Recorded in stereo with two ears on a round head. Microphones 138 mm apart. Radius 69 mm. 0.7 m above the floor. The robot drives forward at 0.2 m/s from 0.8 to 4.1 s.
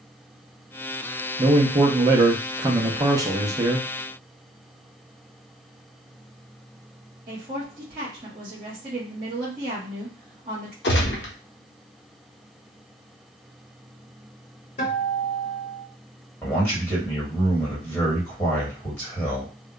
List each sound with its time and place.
1.4 s a man speaking: 25° right (ahead or behind), 0.5 m; by 3.9 s 20° right (ahead or behind), 0.7 m
7.3 s a woman speaking: 35° right (ahead or behind), 1.1 m
10.8 s a gunshot: 80° left, 0.8 m
14.8 s a guitar: 45° left (ahead or behind), 1.1 m
16.4 s a man speaking: 15° left (ahead or behind), 1.6 m